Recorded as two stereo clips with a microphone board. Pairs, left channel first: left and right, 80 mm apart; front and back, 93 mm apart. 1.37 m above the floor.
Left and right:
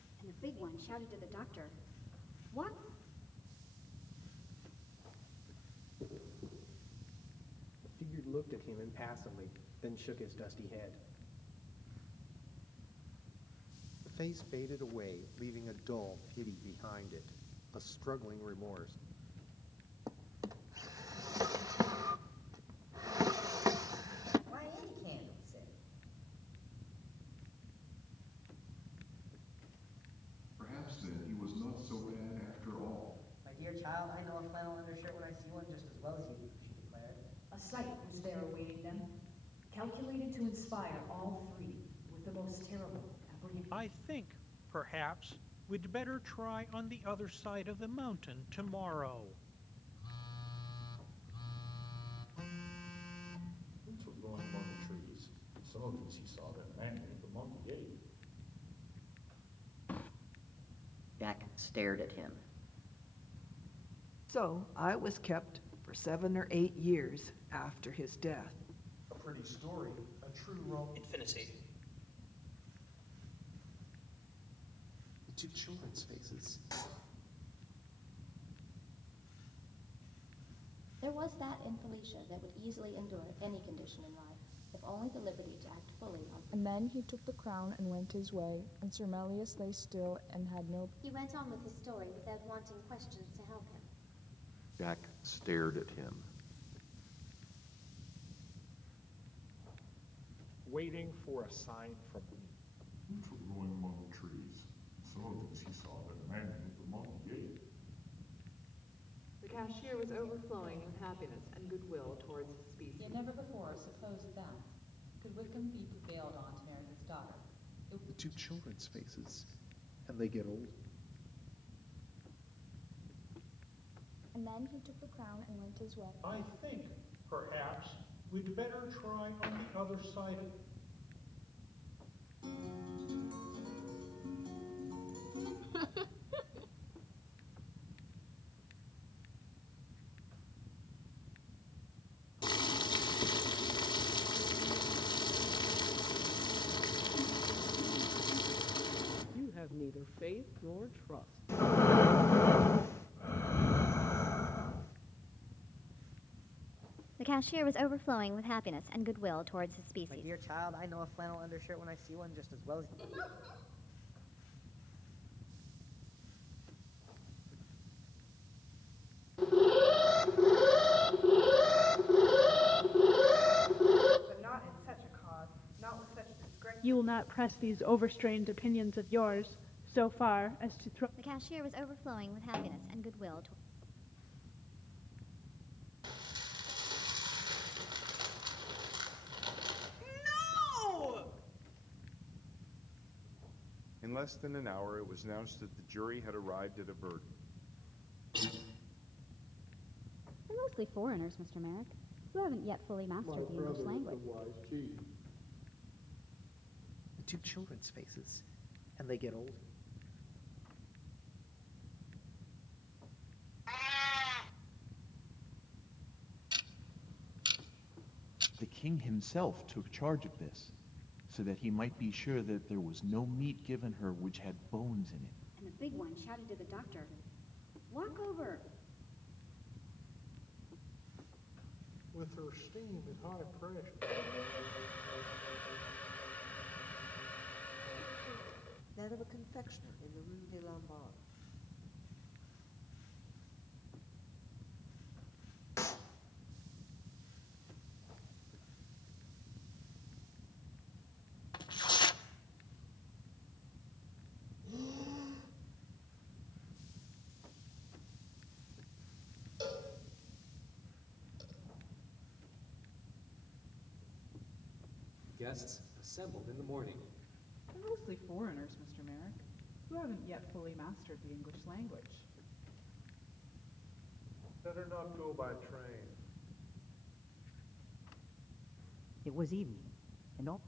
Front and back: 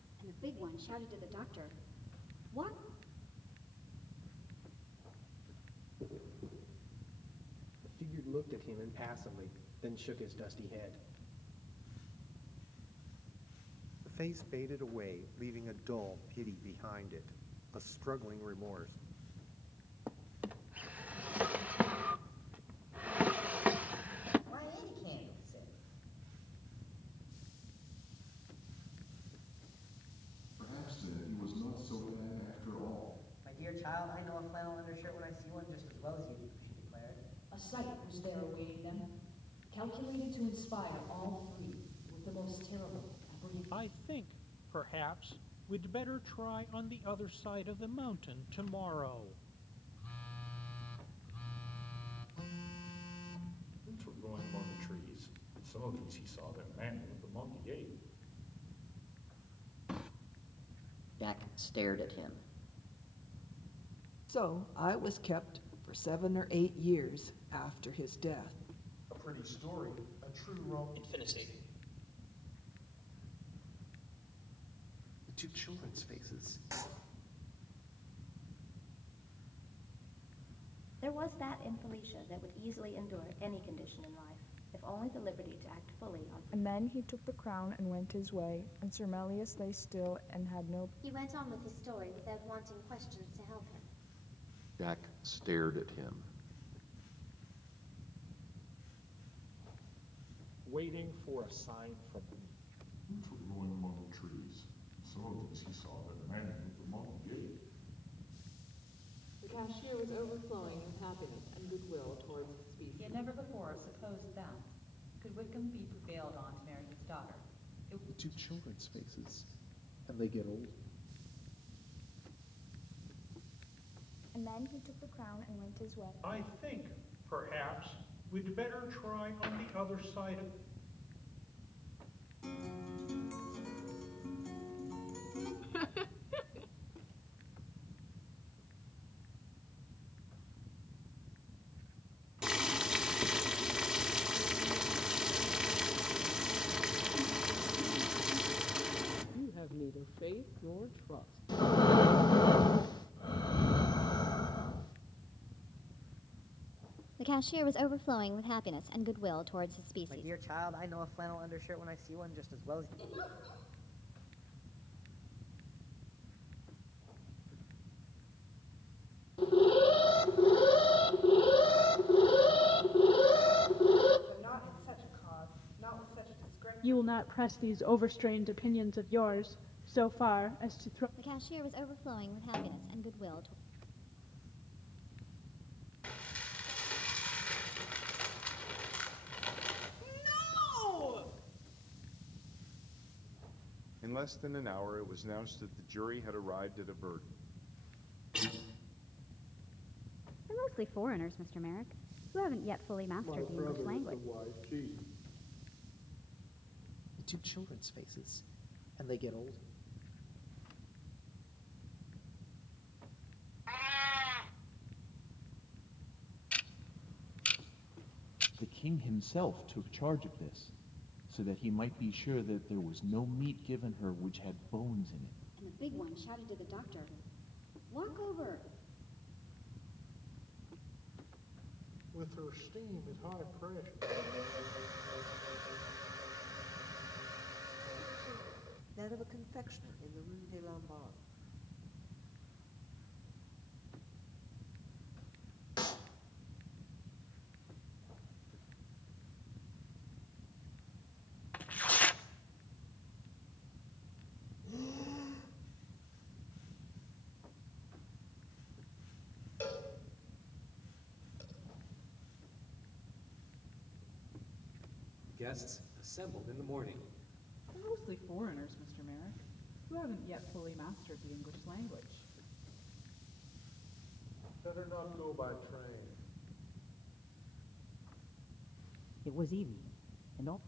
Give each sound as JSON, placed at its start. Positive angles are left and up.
{"t": 0.2, "sound": "a woman speaking", "azimuth_deg": 145, "distance_m": 4.5}
{"t": 6.0, "sound": "a dropped coin", "azimuth_deg": -140, "distance_m": 5.5}
{"t": 7.8, "sound": "a man speaking", "azimuth_deg": 145, "distance_m": 1.6}
{"t": 14.1, "sound": "a man speaking", "azimuth_deg": 120, "distance_m": 1.0}
{"t": 20.1, "sound": "a drawer", "azimuth_deg": -110, "distance_m": 0.9}
{"t": 24.5, "sound": "a man speaking", "azimuth_deg": -45, "distance_m": 8.0}
{"t": 30.6, "sound": "a man speaking", "azimuth_deg": -15, "distance_m": 10.0}
{"t": 33.4, "sound": "a man speaking", "azimuth_deg": -55, "distance_m": 8.5}
{"t": 37.5, "sound": "a woman speaking", "azimuth_deg": -30, "distance_m": 8.0}
{"t": 43.7, "sound": "a man speaking", "azimuth_deg": -5, "distance_m": 0.7}
{"t": 50.0, "sound": "a phone buzzing", "azimuth_deg": 75, "distance_m": 3.0}
{"t": 52.4, "sound": "a phone buzzing", "azimuth_deg": 10, "distance_m": 2.5}
{"t": 53.9, "sound": "a man speaking", "azimuth_deg": -90, "distance_m": 7.0}
{"t": 59.9, "sound": "a drawer", "azimuth_deg": 115, "distance_m": 0.8}
{"t": 61.2, "sound": "a man speaking", "azimuth_deg": -30, "distance_m": 2.0}
{"t": 64.3, "sound": "a woman speaking", "azimuth_deg": 15, "distance_m": 1.5}
{"t": 69.1, "sound": "a man speaking", "azimuth_deg": -50, "distance_m": 8.5}
{"t": 71.0, "sound": "a man speaking", "azimuth_deg": 10, "distance_m": 4.0}
{"t": 75.3, "sound": "a man speaking", "azimuth_deg": -75, "distance_m": 4.5}
{"t": 76.7, "sound": "a clap", "azimuth_deg": 130, "distance_m": 4.5}
{"t": 81.0, "sound": "a woman speaking", "azimuth_deg": -70, "distance_m": 3.5}
{"t": 86.5, "sound": "a woman speaking", "azimuth_deg": -65, "distance_m": 0.6}
{"t": 91.0, "sound": "a woman speaking", "azimuth_deg": -130, "distance_m": 4.5}
{"t": 94.8, "sound": "a man speaking", "azimuth_deg": 140, "distance_m": 1.3}
{"t": 100.7, "sound": "a man speaking", "azimuth_deg": 165, "distance_m": 1.8}
{"t": 103.1, "sound": "a man speaking", "azimuth_deg": -45, "distance_m": 9.0}
{"t": 109.4, "sound": "a woman speaking", "azimuth_deg": 10, "distance_m": 5.0}
{"t": 113.0, "sound": "a woman speaking", "azimuth_deg": -110, "distance_m": 6.5}
{"t": 118.1, "sound": "a man speaking", "azimuth_deg": -5, "distance_m": 1.7}
{"t": 124.3, "sound": "a woman speaking", "azimuth_deg": -60, "distance_m": 2.0}
{"t": 126.2, "sound": "a man speaking", "azimuth_deg": -100, "distance_m": 7.5}
{"t": 129.4, "sound": "a cupboard door", "azimuth_deg": -145, "distance_m": 6.5}
{"t": 132.4, "sound": "a guitar", "azimuth_deg": -85, "distance_m": 7.0}
{"t": 135.6, "sound": "laughter", "azimuth_deg": -75, "distance_m": 0.7}
{"t": 142.4, "sound": "boiling", "azimuth_deg": 100, "distance_m": 2.5}
{"t": 149.3, "sound": "a woman speaking", "azimuth_deg": 15, "distance_m": 0.8}
{"t": 151.5, "sound": "breathing", "azimuth_deg": 35, "distance_m": 1.1}
{"t": 157.2, "sound": "a woman speaking", "azimuth_deg": 20, "distance_m": 0.5}
{"t": 160.1, "sound": "a man speaking", "azimuth_deg": -130, "distance_m": 0.8}
{"t": 163.0, "sound": "a giggle", "azimuth_deg": -10, "distance_m": 9.5}
{"t": 169.4, "sound": "an alarm", "azimuth_deg": 5, "distance_m": 1.6}
{"t": 174.3, "sound": "a woman speaking", "azimuth_deg": -20, "distance_m": 9.0}
{"t": 176.8, "sound": "a woman speaking", "azimuth_deg": 30, "distance_m": 0.6}
{"t": 181.2, "sound": "a woman speaking", "azimuth_deg": -15, "distance_m": 0.7}
{"t": 182.5, "sound": "a snare drum", "azimuth_deg": -55, "distance_m": 0.6}
{"t": 186.0, "sound": "dishes clattering", "azimuth_deg": -75, "distance_m": 4.0}
{"t": 190.0, "sound": "a shout", "azimuth_deg": -5, "distance_m": 4.0}
{"t": 194.0, "sound": "a man speaking", "azimuth_deg": -135, "distance_m": 1.0}
{"t": 198.3, "sound": "a guitar", "azimuth_deg": -100, "distance_m": 4.0}
{"t": 200.5, "sound": "a woman speaking", "azimuth_deg": -75, "distance_m": 0.6}
{"t": 203.2, "sound": "a woman speaking", "azimuth_deg": -60, "distance_m": 3.5}
{"t": 207.2, "sound": "a man speaking", "azimuth_deg": 20, "distance_m": 1.5}
{"t": 213.7, "sound": "a cat meowing", "azimuth_deg": 170, "distance_m": 0.6}
{"t": 216.5, "sound": "ticking", "azimuth_deg": -75, "distance_m": 0.7}
{"t": 218.6, "sound": "a man speaking", "azimuth_deg": 5, "distance_m": 0.9}
{"t": 225.6, "sound": "a woman speaking", "azimuth_deg": 25, "distance_m": 3.5}
{"t": 232.1, "sound": "a man speaking", "azimuth_deg": 135, "distance_m": 3.5}
{"t": 234.0, "sound": "a blender", "azimuth_deg": 155, "distance_m": 1.5}
{"t": 239.0, "sound": "a woman speaking", "azimuth_deg": 130, "distance_m": 2.5}
{"t": 245.8, "sound": "a clap", "azimuth_deg": 35, "distance_m": 1.9}
{"t": 251.5, "sound": "tearing paper", "azimuth_deg": 75, "distance_m": 0.8}
{"t": 254.6, "sound": "breathing", "azimuth_deg": -55, "distance_m": 1.9}
{"t": 259.6, "sound": "a cowbell", "azimuth_deg": -70, "distance_m": 7.0}
{"t": 265.3, "sound": "a man speaking", "azimuth_deg": -130, "distance_m": 5.0}
{"t": 267.7, "sound": "a woman speaking", "azimuth_deg": 30, "distance_m": 1.7}
{"t": 274.6, "sound": "a man speaking", "azimuth_deg": -25, "distance_m": 5.5}
{"t": 279.2, "sound": "a man speaking", "azimuth_deg": -5, "distance_m": 0.6}